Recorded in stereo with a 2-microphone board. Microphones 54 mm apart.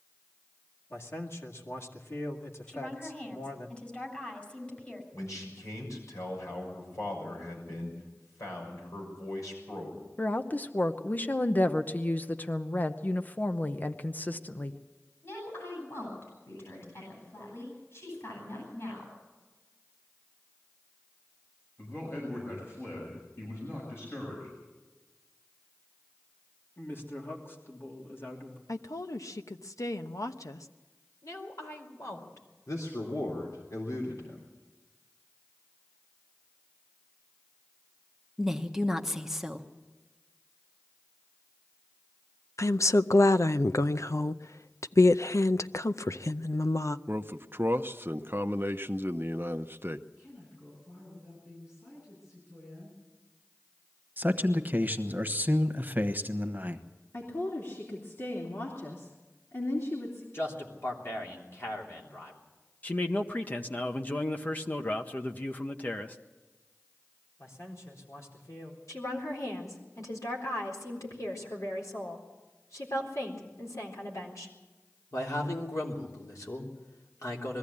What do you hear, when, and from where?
0.9 s a man speaking: 50° left (ahead or behind), 2 m
2.7 s a woman speaking: 25° left (ahead or behind), 5 m
5.1 s a man speaking: 80° left, 6.5 m
10.2 s a woman speaking: 35° left (ahead or behind), 0.8 m
15.2 s a woman speaking: 60° left (ahead or behind), 10 m
21.8 s a man speaking: 50° left (ahead or behind), 6.5 m
26.8 s a woman speaking: 45° left (ahead or behind), 3 m
28.7 s a woman speaking: 85° left, 0.9 m
31.2 s a woman speaking: 85° left, 4 m
32.7 s a man speaking: 85° left, 3.5 m
38.4 s a woman speaking: 5° right (ahead or behind), 1.1 m
42.6 s a woman speaking: 70° left (ahead or behind), 0.6 m
47.1 s a man speaking: 40° right (ahead or behind), 0.7 m
50.1 s a woman speaking: 60° left (ahead or behind), 9.5 m
54.2 s a man speaking: 35° right (ahead or behind), 1.2 m
57.1 s a woman speaking: 55° left (ahead or behind), 3 m
60.3 s a man speaking: 50° left (ahead or behind), 3.5 m
62.8 s a man speaking: 30° left (ahead or behind), 1.0 m
67.4 s a man speaking: 65° left (ahead or behind), 4.5 m
68.9 s a woman speaking: 85° left, 4 m
75.1 s a man speaking: 75° left (ahead or behind), 3 m